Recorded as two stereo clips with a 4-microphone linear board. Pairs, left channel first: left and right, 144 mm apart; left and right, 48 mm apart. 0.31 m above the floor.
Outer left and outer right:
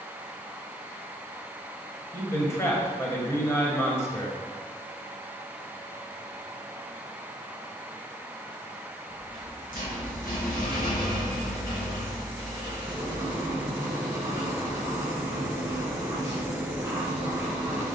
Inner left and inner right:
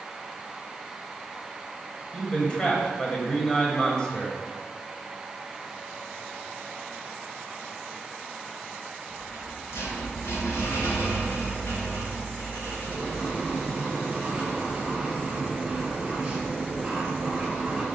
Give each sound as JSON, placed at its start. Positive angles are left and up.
{"t": 2.1, "sound": "a man speaking", "side_deg": 20, "distance_m": 1.8}
{"t": 9.1, "sound": "a rattle", "side_deg": 75, "distance_m": 3.0}
{"t": 12.9, "sound": "writing", "side_deg": -25, "distance_m": 2.0}